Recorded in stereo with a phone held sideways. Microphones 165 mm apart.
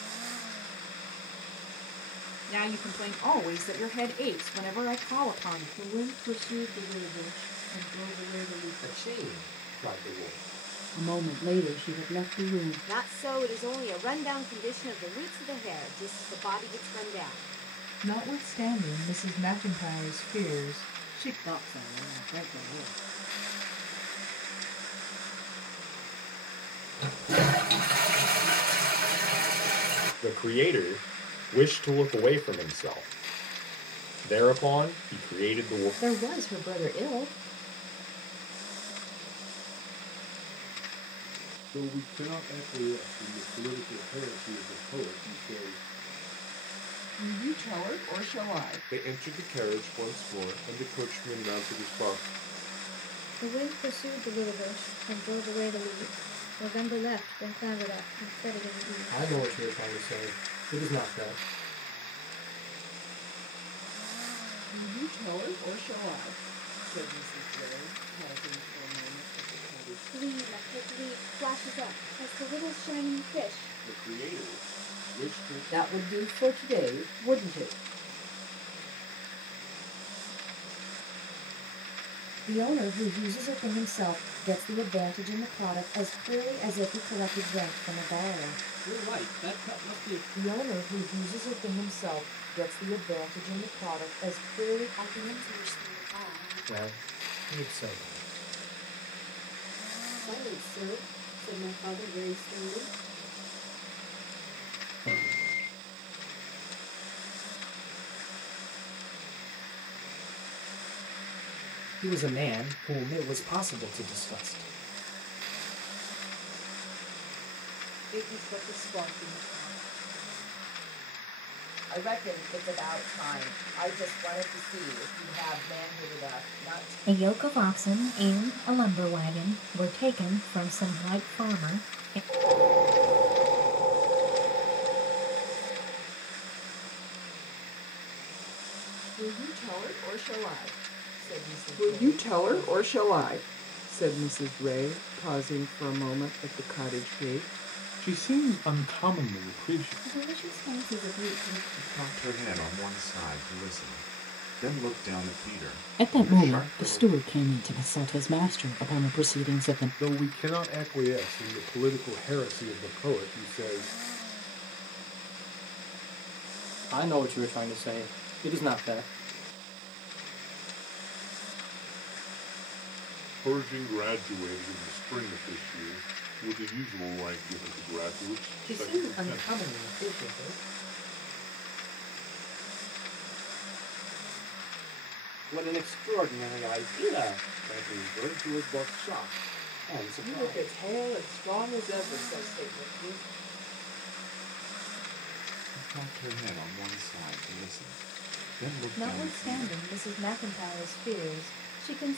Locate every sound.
2.5 s a woman speaking: 65° left (ahead or behind), 0.9 m
5.8 s a woman speaking: 25° right (ahead or behind), 2 m
8.8 s a man speaking: 45° right (ahead or behind), 1.5 m
10.9 s a woman speaking: 65° right (ahead or behind), 1.2 m
12.9 s a woman speaking: 15° left (ahead or behind), 0.6 m
18.0 s a woman speaking: 70° left (ahead or behind), 1.2 m
21.4 s a man speaking: 65° right (ahead or behind), 2 m
27.0 s a toilet flushing: 70° right (ahead or behind), 0.7 m
30.2 s a man speaking: 50° left (ahead or behind), 1.0 m
36.0 s a woman speaking: 10° left (ahead or behind), 1.0 m
41.7 s a man speaking: 35° right (ahead or behind), 0.8 m
47.2 s a woman speaking: 30° left (ahead or behind), 1.1 m
48.9 s a man speaking: 70° right (ahead or behind), 0.7 m
53.4 s a woman speaking: 70° left (ahead or behind), 0.7 m
59.1 s a man speaking: 65° left (ahead or behind), 1.2 m
64.7 s a woman speaking: 60° right (ahead or behind), 1.1 m
70.1 s a woman speaking: 30° right (ahead or behind), 1.6 m
73.8 s a man speaking: 15° right (ahead or behind), 1.1 m
75.7 s a man speaking: 55° right (ahead or behind), 2 m
82.5 s a woman speaking: 75° right (ahead or behind), 1.1 m
88.8 s a man speaking: 75° right (ahead or behind), 1.3 m
90.3 s a woman speaking: 15° right (ahead or behind), 1.4 m
95.0 s a woman speaking: 45° right (ahead or behind), 2.5 m
96.7 s a man speaking: 55° right (ahead or behind), 1.5 m
100.2 s a woman speaking: 35° right (ahead or behind), 2.0 m
105.1 s a microwave: 40° left (ahead or behind), 0.6 m
112.0 s a man speaking: 60° right (ahead or behind), 1.7 m
118.1 s a woman speaking: 45° right (ahead or behind), 1.0 m
121.9 s a woman speaking: 20° right (ahead or behind), 1.7 m
127.1 s a woman speaking: 40° right (ahead or behind), 0.6 m
132.3 s a whoosh: 40° right (ahead or behind), 1.7 m
139.2 s a woman speaking: 5° left (ahead or behind), 1.1 m
141.8 s a woman speaking: 10° left (ahead or behind), 0.6 m
148.0 s a man speaking: 40° left (ahead or behind), 0.8 m
150.0 s a woman speaking: 65° right (ahead or behind), 2 m
151.8 s a man speaking: 30° right (ahead or behind), 2.5 m
156.0 s a woman speaking: 40° left (ahead or behind), 0.6 m
160.0 s a man speaking: 5° left (ahead or behind), 0.6 m
166.9 s a man speaking: 30° right (ahead or behind), 1.0 m
173.4 s a man speaking: 25° right (ahead or behind), 1.3 m
178.7 s a man speaking: 50° right (ahead or behind), 1.8 m
185.5 s a man speaking: 35° right (ahead or behind), 1.8 m
190.2 s a woman speaking: 60° right (ahead or behind), 2.5 m
195.8 s a man speaking: 55° right (ahead or behind), 0.8 m
199.0 s a woman speaking: 20° left (ahead or behind), 1.1 m